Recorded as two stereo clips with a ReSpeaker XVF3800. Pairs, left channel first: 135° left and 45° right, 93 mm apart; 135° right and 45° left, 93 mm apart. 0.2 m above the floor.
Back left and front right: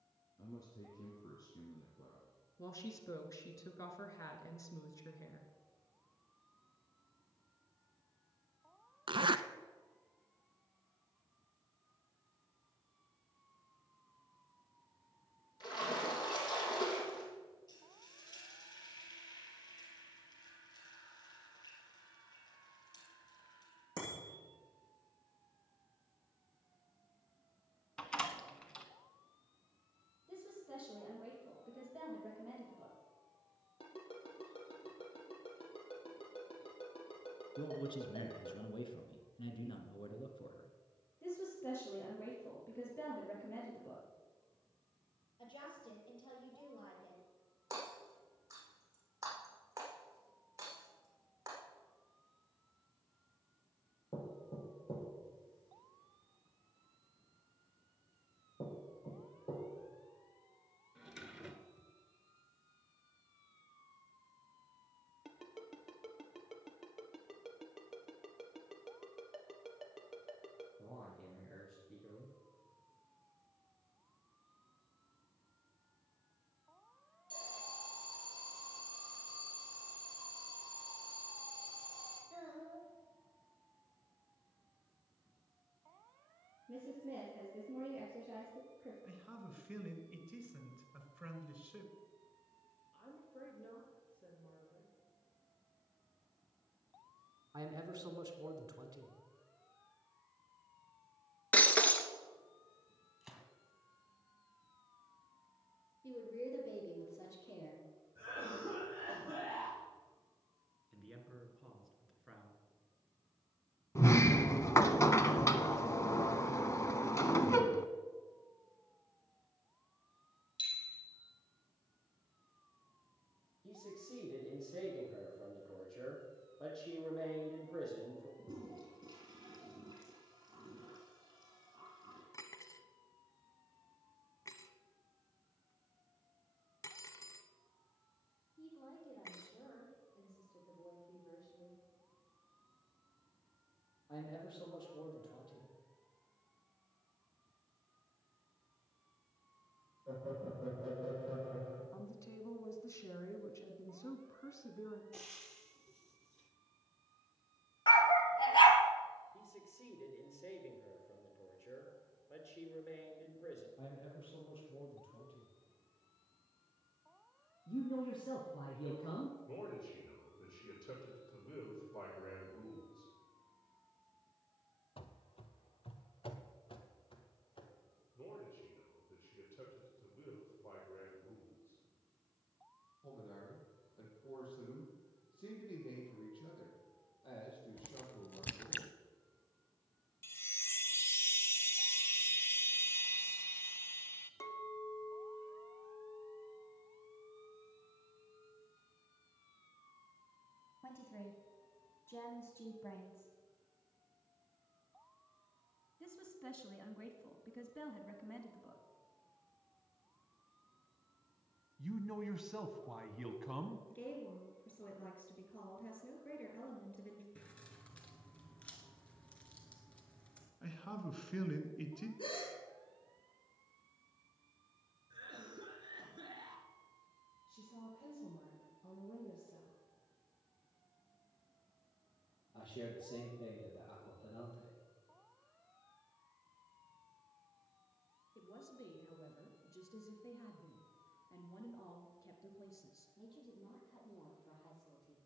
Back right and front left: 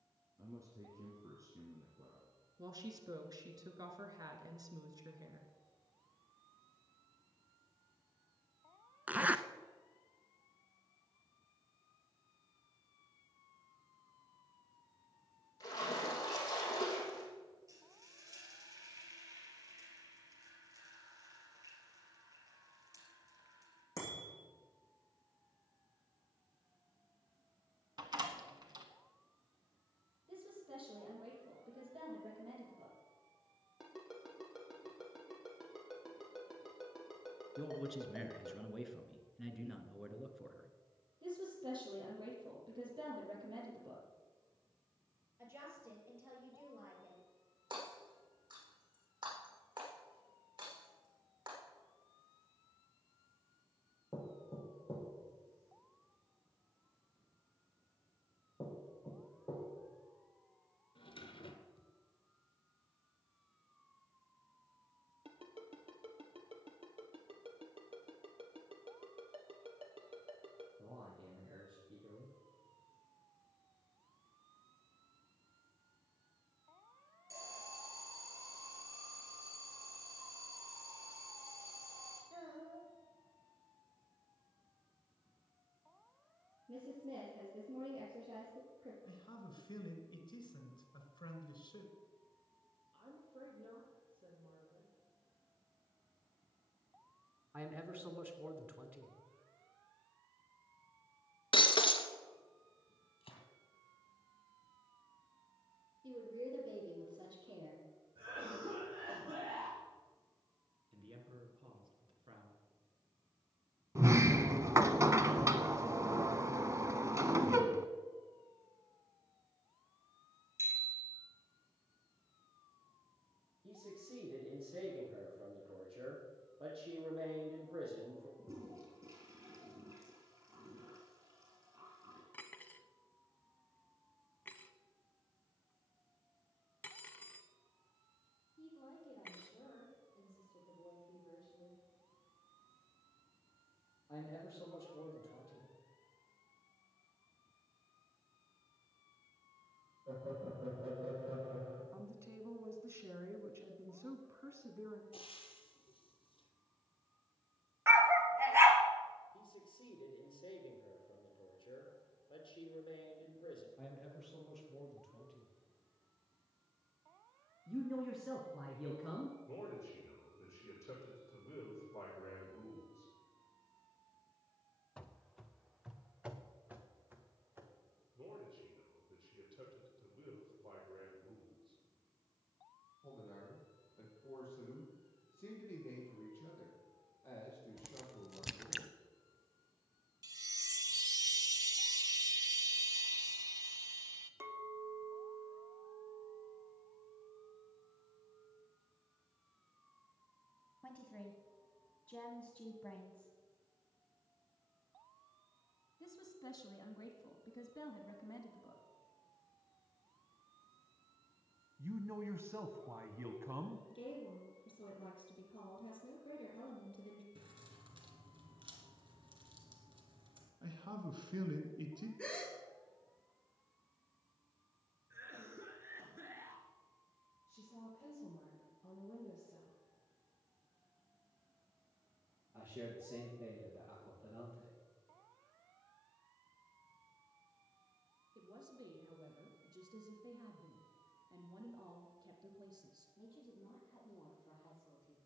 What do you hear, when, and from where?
0.4 s a man speaking: 90° left, 3 m
2.6 s a woman speaking: 85° left, 2.5 m
9.1 s a zipper: 30° right, 0.7 m
15.6 s a splash: 175° left, 4.5 m
17.7 s frying: 95° left, 3 m
24.0 s a bicycle bell: 170° left, 8 m
28.0 s a door slam: 55° left, 1.7 m
30.3 s a woman speaking: 30° left, 7 m
33.8 s a ringtone: 130° left, 3.5 m
37.6 s a man speaking: 130° left, 2 m
41.2 s a woman speaking: 70° left, 5.5 m
45.4 s a woman speaking: 105° left, 6 m
47.7 s hammering: 10° left, 5.5 m
54.1 s knocking: 155° left, 7.5 m
61.0 s a drawer: 130° right, 1.7 m
65.2 s a ringtone: 40° left, 2 m
70.8 s a man speaking: 55° left, 4.5 m
77.3 s an alarm: 100° left, 4 m
82.3 s a child speaking: 25° left, 5 m
86.7 s a woman speaking: 25° left, 5.5 m
89.0 s a man speaking: 130° right, 2 m
92.9 s a woman speaking: 60° left, 4.5 m
97.5 s a man speaking: 15° right, 2.5 m
101.5 s breaking glass: 155° right, 1.2 m
103.2 s a gunshot: 135° right, 2 m
106.0 s a woman speaking: 75° left, 5.5 m
108.2 s a cough: 25° left, 8.5 m
110.9 s a man speaking: 45° left, 3.5 m
114.0 s a sliding door: 90° left, 0.9 m
120.6 s a bicycle bell: 105° left, 4.5 m
123.6 s a man speaking: 50° left, 7 m
128.4 s a toilet flushing: 5° right, 4.5 m
132.3 s cutlery clinking: 160° left, 1.0 m
138.6 s a woman speaking: straight behind, 8.5 m
144.1 s a man speaking: 170° left, 7.5 m
150.1 s laughter: 45° left, 9 m
151.9 s a woman speaking: 95° left, 2 m
155.1 s frying: 140° right, 1.8 m
157.9 s a dog barking: 105° left, 1.8 m
159.3 s a man speaking: 165° right, 3.5 m
163.8 s a man speaking: 135° left, 5.5 m
167.7 s a man speaking: 130° left, 2.5 m
169.4 s a man speaking: 165° left, 9 m
175.0 s running footsteps: 145° left, 1.4 m; by 177.7 s 110° left, 3 m
178.2 s a man speaking: 70° left, 6.5 m
183.0 s a man speaking: 160° left, 6.5 m
187.8 s a crack: 120° left, 0.6 m
190.2 s a chime: 80° left, 0.6 m
194.4 s a clink: 90° left, 0.9 m
200.8 s a woman speaking: 160° left, 1.7 m
206.0 s a woman speaking: 155° right, 1.9 m
211.8 s a man speaking: 35° left, 1.1 m
213.9 s a woman speaking: 155° right, 5.5 m
217.3 s keys jangling: 60° left, 2 m
220.6 s a man speaking: 50° left, 1.9 m
222.2 s a gasp: 145° left, 2.5 m
225.1 s a cough: 15° right, 3.5 m
227.5 s a woman speaking: 160° left, 7.5 m
232.5 s a man speaking: 115° left, 5.5 m
238.3 s a woman speaking: 85° left, 3 m
243.2 s a woman speaking: 175° left, 8 m